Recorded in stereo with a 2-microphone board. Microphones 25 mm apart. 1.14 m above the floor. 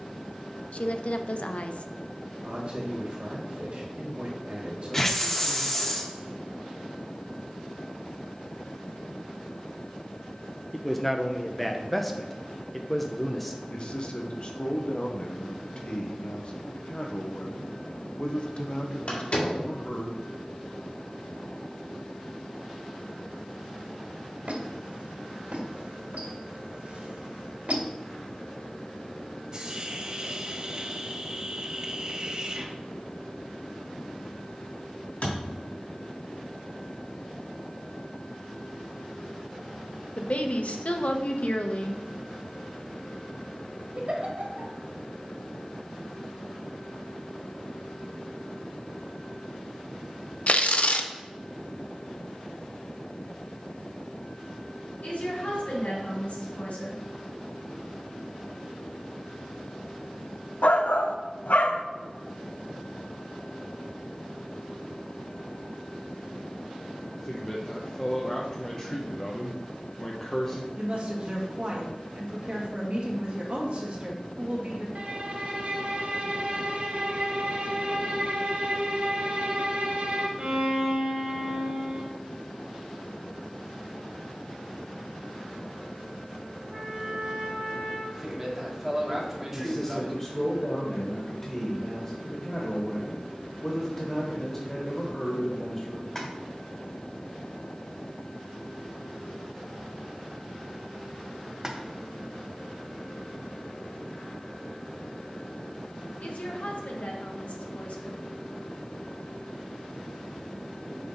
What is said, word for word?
She lifted up those eyes. Odd said you would fry the fish and point at it so it was not only a bad investment, it was lunacy. The assistant scrolled down there, tea, casual wear, whether the tobacco or her. The babies still love you dearly. Is your husband at home, Missus Corser? Think of it, that fellow after my treatment of him. My cursing. You must observe quiet and prepare for a meeting with your own sister, who will be your... Think of it, that fellow after my treatment of him. Scroll down and tea, as the casual way. Whether the tobacconists had ever heard of the master. Is your husband at home, Missus Cloister?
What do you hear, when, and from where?
0.7 s a woman speaking: 60° left (ahead or behind), 0.5 m
2.4 s a man speaking: 50° right (ahead or behind), 2.5 m
4.9 s a hiss: 20° left (ahead or behind), 0.8 m
10.7 s a man speaking: 5° left (ahead or behind), 0.6 m
13.7 s a man speaking: 40° left (ahead or behind), 0.9 m
19.1 s a door slam: 65° left (ahead or behind), 2 m
24.5 s a squeak: 70° right (ahead or behind), 2 m
29.5 s a hiss: 35° right (ahead or behind), 1.1 m
35.2 s a thud: 75° left (ahead or behind), 3.5 m
40.2 s a woman speaking: 65° left (ahead or behind), 0.8 m
44.0 s a giggle: 65° right (ahead or behind), 2.0 m
50.5 s tearing paper: 65° left (ahead or behind), 0.5 m
55.0 s a woman speaking: 80° left, 3.5 m
60.6 s a shout: 75° left (ahead or behind), 0.7 m
67.2 s a man speaking: 20° left (ahead or behind), 0.7 m
70.8 s a woman speaking: 55° right (ahead or behind), 2.0 m
75.0 s a violin: 60° right (ahead or behind), 1.0 m
80.4 s a violin: 50° right (ahead or behind), 2.5 m
86.7 s a trumpet: 75° right (ahead or behind), 2.5 m
88.1 s a man speaking: 10° right (ahead or behind), 2.0 m
89.5 s a man speaking: 25° left (ahead or behind), 1.4 m
96.2 s a splash: 20° left (ahead or behind), 1.9 m
101.6 s a splash: 20° right (ahead or behind), 0.7 m
106.2 s a woman speaking: 75° left (ahead or behind), 1.4 m